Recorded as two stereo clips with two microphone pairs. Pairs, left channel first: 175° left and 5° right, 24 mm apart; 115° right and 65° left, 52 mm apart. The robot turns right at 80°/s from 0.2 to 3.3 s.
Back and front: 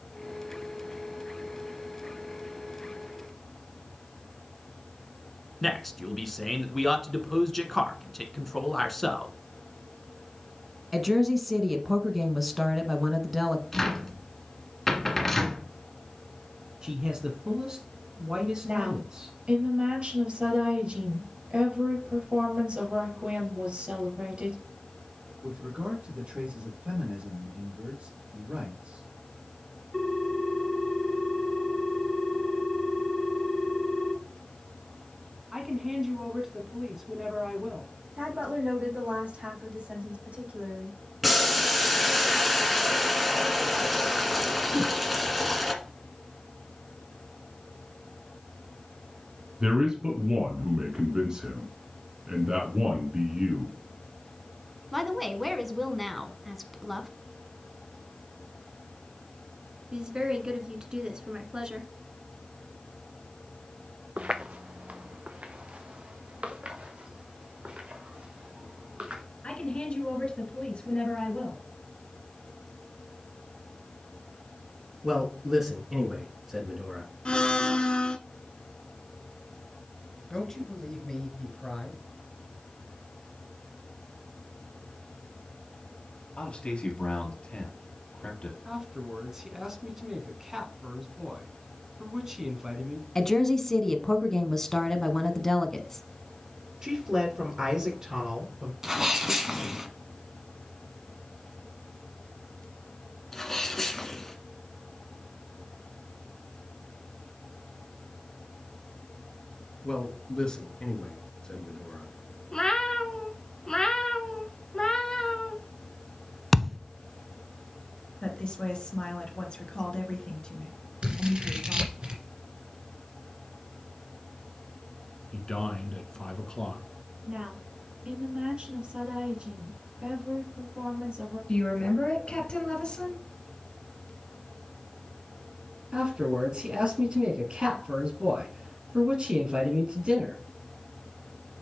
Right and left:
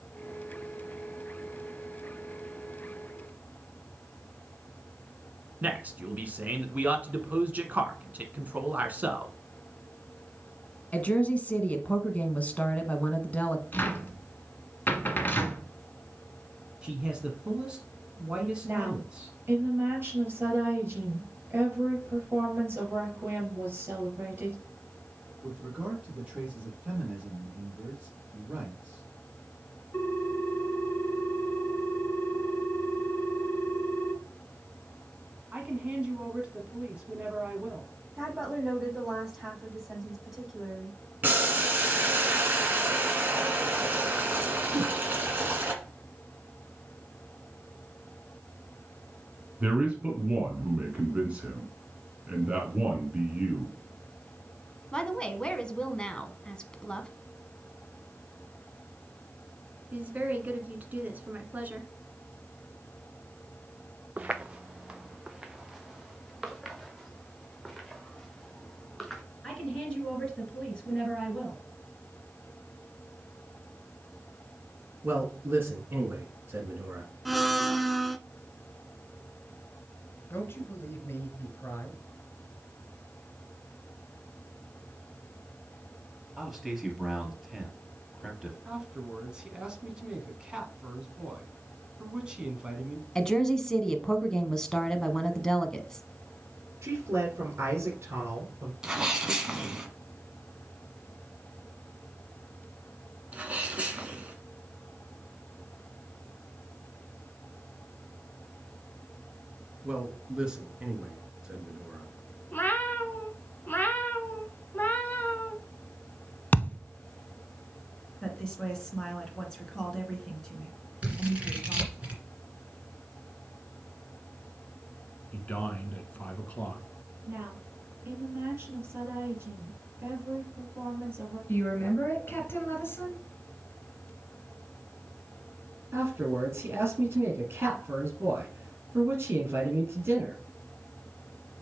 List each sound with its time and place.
5.6 s a man speaking: 95° left, 1.3 m
10.9 s a woman speaking: 90° right, 1.2 m
13.7 s a cupboard door: 120° right, 1.6 m
16.8 s a man speaking: 10° left, 1.2 m
18.6 s a woman speaking: 25° left, 4 m
25.4 s a man speaking: straight ahead, 3.5 m
29.9 s a ringtone: 120° right, 1.1 m
35.5 s a woman speaking: 45° left, 1.3 m
38.2 s a woman speaking: 15° right, 4.5 m
41.2 s boiling: 80° left, 1.9 m
44.7 s a whoosh: 60° left, 1.0 m
49.6 s a man speaking: 15° left, 1.4 m
54.9 s a woman speaking: 95° right, 1.1 m
59.9 s a woman speaking: 30° left, 1.4 m
64.2 s footsteps: 5° left, 0.7 m; by 69.2 s 25° right, 3.5 m
69.4 s a woman speaking: 175° left, 3 m
75.0 s a man speaking: 70° left, 1.8 m
77.2 s a blender: 155° left, 0.6 m
80.3 s a man speaking: 120° right, 1.9 m
86.4 s a man speaking: 155° left, 3 m
88.7 s a man speaking: 25° left, 1.5 m
93.2 s a woman speaking: 165° right, 1.0 m
96.8 s a woman speaking: 50° left, 2.5 m
98.8 s a sneeze: 20° left, 1.3 m
103.3 s a sneeze: 110° left, 2 m
109.8 s a man speaking: 135° left, 2.0 m
112.5 s a cat meowing: 140° right, 1.0 m
116.5 s a thud: 90° right, 0.5 m
118.2 s a woman speaking: 175° left, 2.5 m
121.0 s scissors: 10° left, 2.5 m
125.3 s a man speaking: 155° right, 1.5 m
127.3 s a woman speaking: 30° left, 3.5 m
131.5 s a woman speaking: 150° right, 3 m
135.9 s a man speaking: 35° left, 3.5 m